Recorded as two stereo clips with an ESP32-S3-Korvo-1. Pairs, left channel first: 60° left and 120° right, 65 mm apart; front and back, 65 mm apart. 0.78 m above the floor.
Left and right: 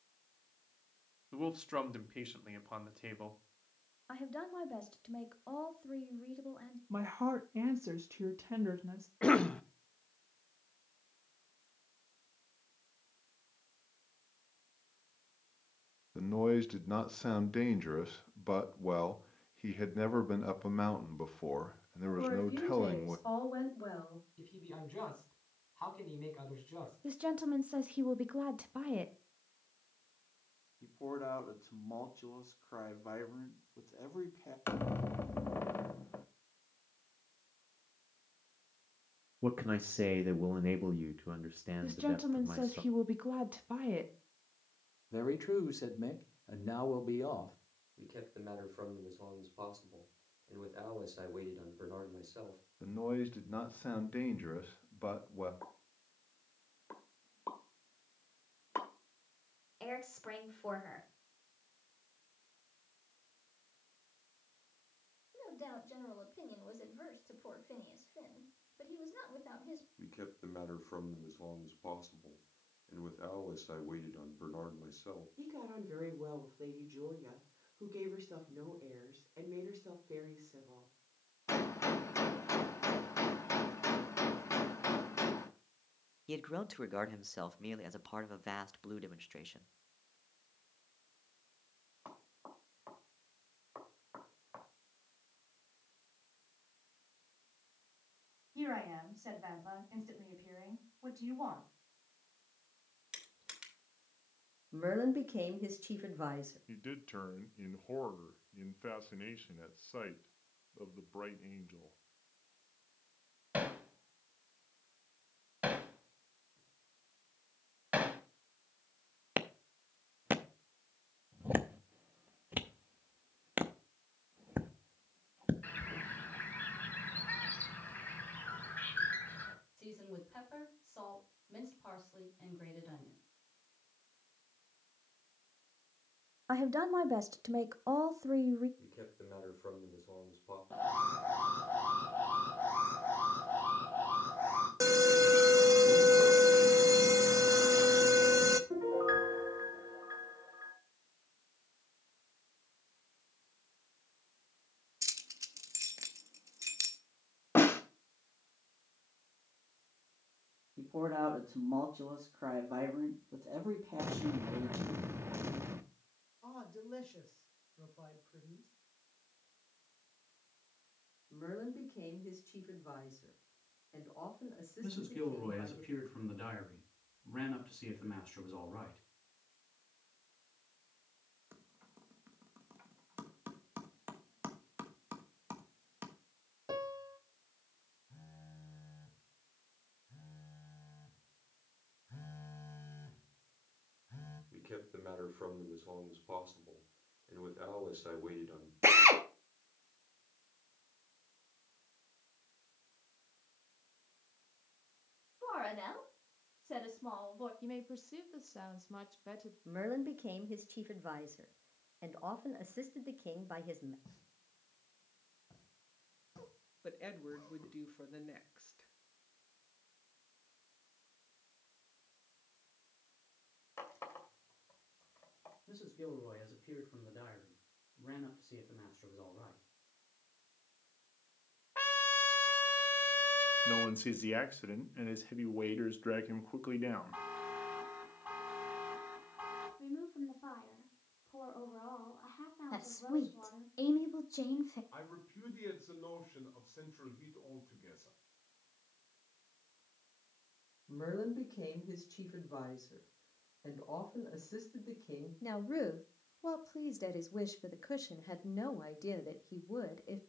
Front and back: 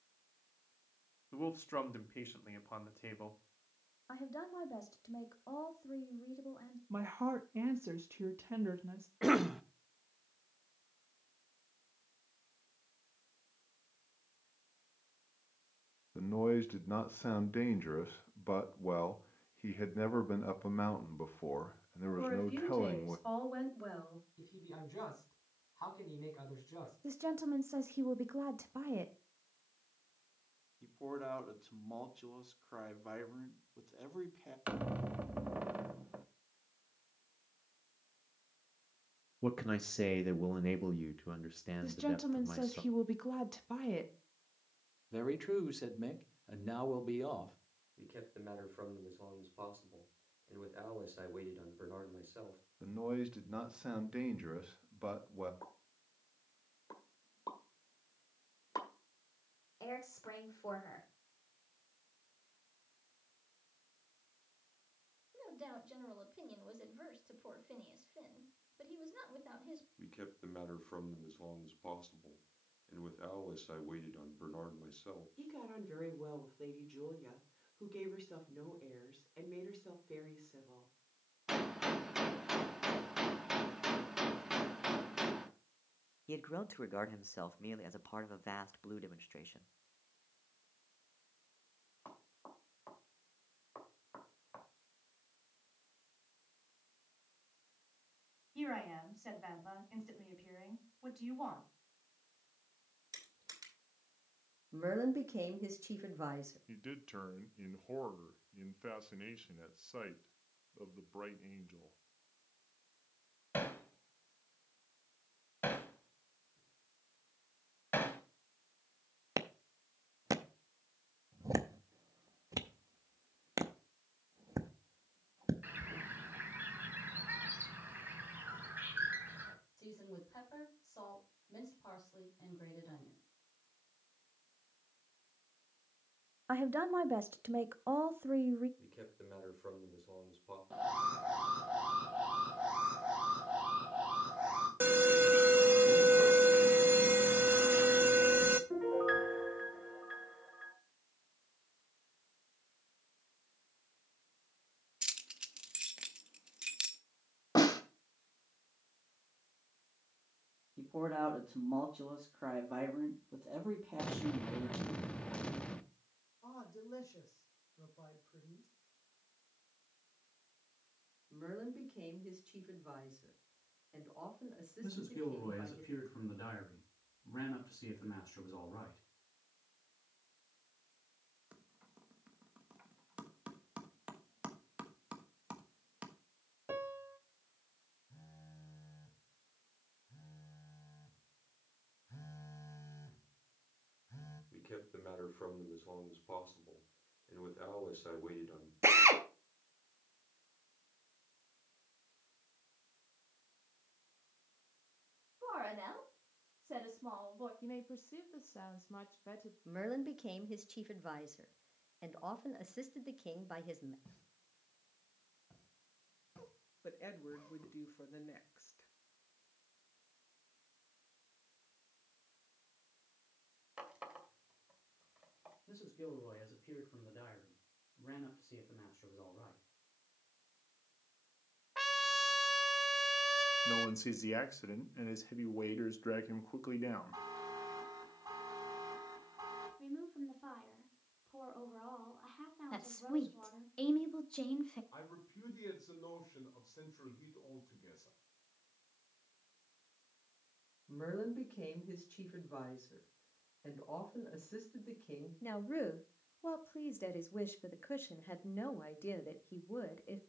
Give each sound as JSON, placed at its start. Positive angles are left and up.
{"t": 1.3, "sound": "a man speaking", "azimuth_deg": -45, "distance_m": 1.2}
{"t": 4.1, "sound": "a woman speaking", "azimuth_deg": -10, "distance_m": 1.5}
{"t": 6.9, "sound": "a woman speaking", "azimuth_deg": -145, "distance_m": 0.6}
{"t": 9.2, "sound": "a cough", "azimuth_deg": 100, "distance_m": 0.7}
{"t": 16.1, "sound": "a man speaking", "azimuth_deg": -15, "distance_m": 0.9}
{"t": 22.2, "sound": "a woman speaking", "azimuth_deg": 80, "distance_m": 3.5}
{"t": 24.4, "sound": "a man speaking", "azimuth_deg": -10, "distance_m": 5.5}
{"t": 27.0, "sound": "a woman speaking", "azimuth_deg": 180, "distance_m": 0.9}
{"t": 30.8, "sound": "a man speaking", "azimuth_deg": 95, "distance_m": 1.4}
{"t": 34.7, "sound": "a squeak", "azimuth_deg": 115, "distance_m": 0.5}
{"t": 39.4, "sound": "a man speaking", "azimuth_deg": -80, "distance_m": 0.6}
{"t": 41.8, "sound": "a woman speaking", "azimuth_deg": -80, "distance_m": 1.1}
{"t": 45.1, "sound": "a man speaking", "azimuth_deg": 85, "distance_m": 1.3}
{"t": 48.0, "sound": "a man speaking", "azimuth_deg": -120, "distance_m": 3.0}
{"t": 52.8, "sound": "a man speaking", "azimuth_deg": 110, "distance_m": 1.4}
{"t": 55.6, "sound": "a pop", "azimuth_deg": 10, "distance_m": 1.7}
{"t": 59.8, "sound": "a woman speaking", "azimuth_deg": -20, "distance_m": 3.5}
{"t": 65.3, "sound": "a woman speaking", "azimuth_deg": 105, "distance_m": 2.5}
{"t": 70.0, "sound": "a man speaking", "azimuth_deg": 75, "distance_m": 1.3}
{"t": 75.4, "sound": "a woman speaking", "azimuth_deg": -85, "distance_m": 2.0}
{"t": 81.5, "sound": "a gunshot", "azimuth_deg": 95, "distance_m": 0.9}
{"t": 86.3, "sound": "a man speaking", "azimuth_deg": -35, "distance_m": 0.6}
{"t": 92.0, "sound": "knocking", "azimuth_deg": -60, "distance_m": 3.0}
{"t": 98.5, "sound": "a woman speaking", "azimuth_deg": -95, "distance_m": 5.0}
{"t": 103.1, "sound": "crushing", "azimuth_deg": 165, "distance_m": 3.5}
{"t": 104.7, "sound": "a woman speaking", "azimuth_deg": -160, "distance_m": 1.4}
{"t": 106.7, "sound": "a man speaking", "azimuth_deg": 110, "distance_m": 0.8}
{"t": 113.5, "sound": "hammering", "azimuth_deg": -55, "distance_m": 1.3}
{"t": 119.4, "sound": "a clap", "azimuth_deg": -175, "distance_m": 0.6}
{"t": 125.6, "sound": "a bird", "azimuth_deg": 120, "distance_m": 2.0}
{"t": 129.8, "sound": "a woman speaking", "azimuth_deg": -25, "distance_m": 4.5}
{"t": 136.5, "sound": "a woman speaking", "azimuth_deg": -130, "distance_m": 0.7}
{"t": 138.8, "sound": "a man speaking", "azimuth_deg": 90, "distance_m": 3.0}
{"t": 140.7, "sound": "an alarm", "azimuth_deg": 110, "distance_m": 2.5}
{"t": 144.8, "sound": "an alarm", "azimuth_deg": -130, "distance_m": 0.8}
{"t": 148.7, "sound": "a piano", "azimuth_deg": -100, "distance_m": 4.5}
{"t": 155.0, "sound": "keys jangling", "azimuth_deg": -105, "distance_m": 0.7}
{"t": 157.6, "sound": "a snare drum", "azimuth_deg": 10, "distance_m": 1.1}
{"t": 160.8, "sound": "a man speaking", "azimuth_deg": -105, "distance_m": 1.4}
{"t": 164.0, "sound": "an explosion", "azimuth_deg": -75, "distance_m": 0.6}
{"t": 166.4, "sound": "a man speaking", "azimuth_deg": -15, "distance_m": 3.5}
{"t": 171.3, "sound": "a woman speaking", "azimuth_deg": 105, "distance_m": 3.0}
{"t": 174.8, "sound": "a man speaking", "azimuth_deg": -10, "distance_m": 5.0}
{"t": 181.5, "sound": "typing on a keyboard", "azimuth_deg": -125, "distance_m": 1.2}
{"t": 186.7, "sound": "a piano", "azimuth_deg": -125, "distance_m": 0.7}
{"t": 188.1, "sound": "a phone buzzing", "azimuth_deg": 20, "distance_m": 0.9}
{"t": 194.5, "sound": "a man speaking", "azimuth_deg": -60, "distance_m": 3.0}
{"t": 198.8, "sound": "a drill", "azimuth_deg": -150, "distance_m": 1.2}
{"t": 205.4, "sound": "a woman speaking", "azimuth_deg": 135, "distance_m": 1.9}
{"t": 207.6, "sound": "a woman speaking", "azimuth_deg": -30, "distance_m": 0.9}
{"t": 209.7, "sound": "a woman speaking", "azimuth_deg": -105, "distance_m": 1.1}
{"t": 214.1, "sound": "a pop", "azimuth_deg": 65, "distance_m": 3.5}
{"t": 216.8, "sound": "a woman speaking", "azimuth_deg": -5, "distance_m": 1.2}
{"t": 223.8, "sound": "a running tap", "azimuth_deg": 110, "distance_m": 2.0}
{"t": 225.7, "sound": "a man speaking", "azimuth_deg": 35, "distance_m": 2.5}
{"t": 231.8, "sound": "a trumpet", "azimuth_deg": 90, "distance_m": 0.7}
{"t": 233.7, "sound": "a man speaking", "azimuth_deg": 10, "distance_m": 0.9}
{"t": 237.1, "sound": "a buzzer", "azimuth_deg": 175, "distance_m": 3.5}
{"t": 239.8, "sound": "a woman speaking", "azimuth_deg": 95, "distance_m": 1.7}
{"t": 242.7, "sound": "a woman speaking", "azimuth_deg": 75, "distance_m": 1.5}
{"t": 244.9, "sound": "a man speaking", "azimuth_deg": 10, "distance_m": 2.5}
{"t": 250.9, "sound": "a woman speaking", "azimuth_deg": 60, "distance_m": 3.5}
{"t": 255.4, "sound": "a woman speaking", "azimuth_deg": 50, "distance_m": 1.1}